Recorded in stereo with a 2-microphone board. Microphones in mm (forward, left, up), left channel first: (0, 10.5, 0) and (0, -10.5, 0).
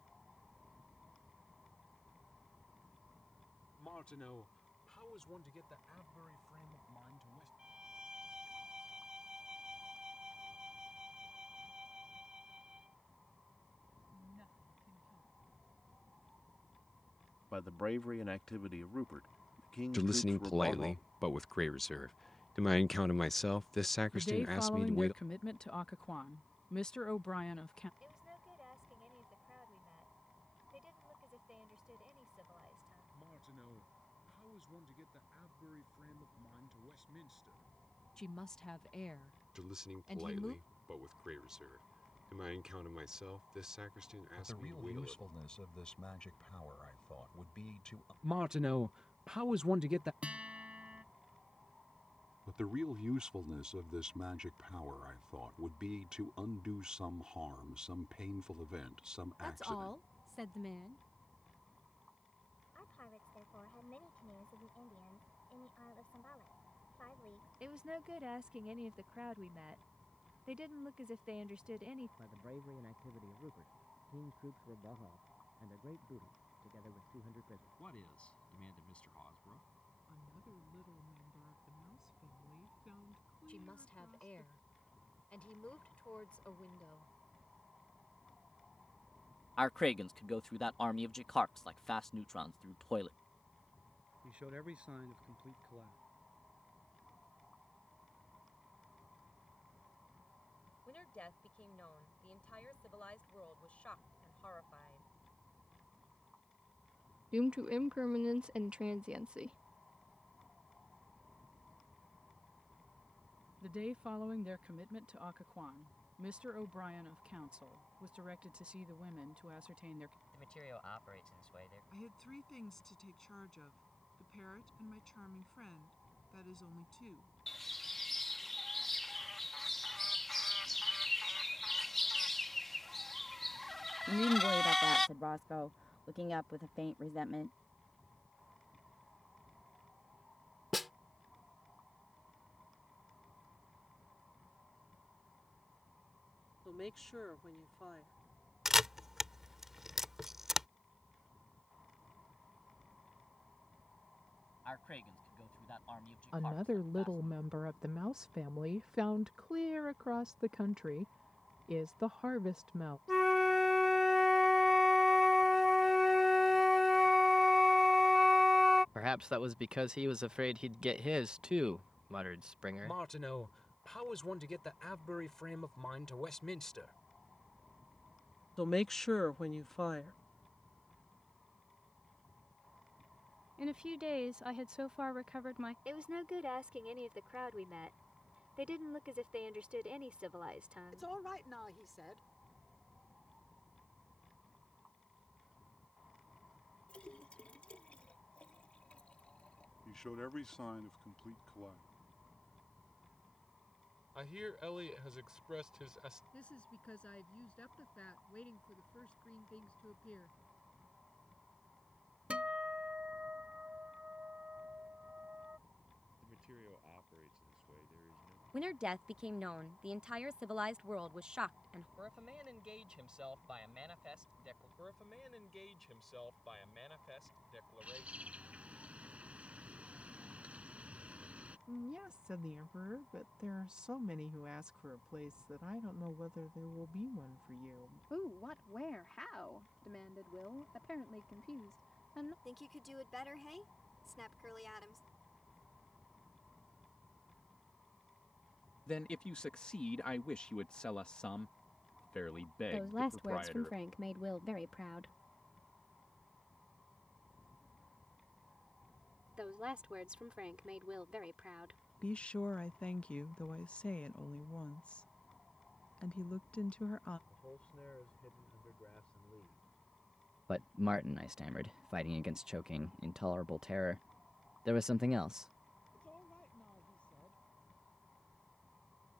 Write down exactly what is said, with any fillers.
Martineau, how is one to get the Avebury frame of mind to wish? By the bravery and activity of Rupert, the king After listening politely, but with great reserve, to my encounter myself, this sacristan asked me to wait. Commitment to Occoquan, Mister O'Brien of Camp. It was no good asking any of the crowd we met. They didn't look as if they understood any civilized tongue. Martineau, how is one to get the Avebury frame of mind to Westminster? She must have air. After listening politely, but with great reserve. In my encounter myself, this sacristan asked me to wait. The real usefulness of this magic power, I thought, would be to... Martineau, how is one to get that... But the real usefulness of this magic power, I thought, would be to undo some harm, some painful event, some accident. That's all, said the man. Our pirates, therefore, had many canoes of the Indians in the Isle of Sambalat, five leagues. It was no good asking any of the crowd we met. They didn't look as if they understood any. By the bravery and activity of Rupert, keen troops were brought off, and a great booty, together with two hundred prisoners. What is? Demanded Mister Hosbrook. Another little member of the mouse family found clear. She must have air, and he moved towards a window. Our Kragans could go through that army of Jakarks like fast neutrons through toilet. He showed every sign of complete collapse. When her death became known, the entire civilized world was shocked and horrified. Doomed to impermanence and transiency. The day following their commitment to Occoquan, Mister O'Brien of Council was directed to see the women to ascertain their... The material operates in this way. They're... I had three things to take charge of. The parrot and my charming friend. That is only two. You needn't worry about that, said Roscoe, looking up with a faint resentment. So make sure when you fire. Our Kragans could go through that army of Jakarks. Another little member of the mouse family found clear across the country is the harvest mouse. Perhaps that was because he was afraid he'd get his, too, muttered Springer. Martineau, how is one to get the Avebury frame of mind to Westminster? So make sure when you fire. In a few days, I had so far recovered my... It was no good asking any of the crowd we met. They didn't look as if they understood any civilized tongue. It's all right now, he said. He showed every sign of complete collapse. I hear Elliot has expressed his... Es this is because I've used up the fat waiting for the first green things to appear. The material operates in this way. There is no... When her death became known, the entire civilized world was shocked and... For if a man engage himself by a manifest declaration... For if a man engage himself by a manifest declaration... Yes, said the Emperor, but there are so many who ask for a place that I don't know whether there will be one for you. Who, what, where, how? Demanded Will, apparently confused. And think you could do it better, hey? Snapped Curly Adams. Then if you succeed, I wish you would sell us some. Fairly begged. Those last words from Frank made Will very proud. Those last words from Frank made Will very proud. Be sure I thank you, though I say it only once. And he looked into her eyes. The whole snare is hidden under grass and leaves. But Martin, I stammered, fighting against choking, intolerable terror. There was something else. It's all right now, he said.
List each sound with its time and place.
3.8 s a man speaking: 70° left (ahead or behind); by 7.5 s centre (ahead or behind)
7.6 s a violin: 35° right (ahead or behind)
14.1 s a woman speaking: 50° right (ahead or behind)
17.5 s a man speaking: 30° left (ahead or behind)
19.9 s a man speaking: 5° left (ahead or behind)
24.1 s a woman speaking: 30° left (ahead or behind)
28.0 s a woman speaking: 30° right (ahead or behind)
33.1 s a man speaking: 10° right (ahead or behind)
38.2 s a woman speaking: 30° left (ahead or behind)
39.5 s a man speaking: 35° right (ahead or behind)
44.4 s a man speaking: 45° left (ahead or behind)
48.2 s a man speaking: 40° right (ahead or behind)
50.2 s a guitar: 65° right (ahead or behind)
52.5 s a man speaking: 45° right (ahead or behind)
59.4 s a woman speaking: 5° right (ahead or behind)
62.8 s a woman speaking: 75° left (ahead or behind)
67.6 s a woman speaking: 45° right (ahead or behind)
72.2 s a man speaking: 70° right (ahead or behind)
77.8 s a man speaking: 60° left (ahead or behind)
80.1 s a woman speaking: 20° right (ahead or behind)
83.5 s a woman speaking: 70° left (ahead or behind)
89.6 s a man speaking: 20° left (ahead or behind)
94.2 s a man speaking: 55° right (ahead or behind)
100.9 s a woman speaking: 75° left (ahead or behind)
107.3 s a woman speaking: 60° right (ahead or behind)
113.6 s a woman speaking: 60° right (ahead or behind)
120.3 s a man speaking: 50° left (ahead or behind)
121.9 s a woman speaking: 20° left (ahead or behind)
127.5 s a bird: 5° left (ahead or behind)
134.1 s a woman speaking: centre (ahead or behind)
140.7 s a snare drum: 5° right (ahead or behind)
146.7 s a woman speaking: 10° left (ahead or behind)
148.7 s a camera shutter: 15° right (ahead or behind)
154.7 s a man speaking: 85° left
156.3 s a woman speaking: 40° right (ahead or behind)
163.1 s a flute: 5° left (ahead or behind)
168.9 s a man speaking: 45° right (ahead or behind)
172.8 s a man speaking: 25° left (ahead or behind)
178.6 s a woman speaking: 15° left (ahead or behind)
183.6 s a woman speaking: 45° right (ahead or behind)
185.8 s a woman speaking: 55° right (ahead or behind)
190.9 s a woman speaking: 10° right (ahead or behind)
196.9 s a splash: 65° left (ahead or behind)
199.8 s a man speaking: 30° left (ahead or behind)
204.2 s a man speaking: 35° right (ahead or behind)
206.3 s a woman speaking: 60° left (ahead or behind)
212.3 s a guitar: 70° right (ahead or behind)
216.1 s a man speaking: 30° right (ahead or behind)
218.5 s a woman speaking: 45° right (ahead or behind)
222.0 s a man speaking: 50° right (ahead or behind)
224.8 s a man speaking: 5° left (ahead or behind)
227.8 s a bird: 85° right
231.7 s a woman speaking: 45° right (ahead or behind)
238.1 s a woman speaking: 30° left (ahead or behind)
242.4 s a woman speaking: 5° left (ahead or behind)
248.9 s a man speaking: 55° left (ahead or behind)
252.7 s a woman speaking: 5° left (ahead or behind)
259.4 s a woman speaking: 55° right (ahead or behind)
262.0 s a woman speaking: 65° left (ahead or behind)
267.3 s a man speaking: 65° left (ahead or behind)
270.5 s a man speaking: 35° right (ahead or behind)
275.9 s a woman speaking: 65° left (ahead or behind)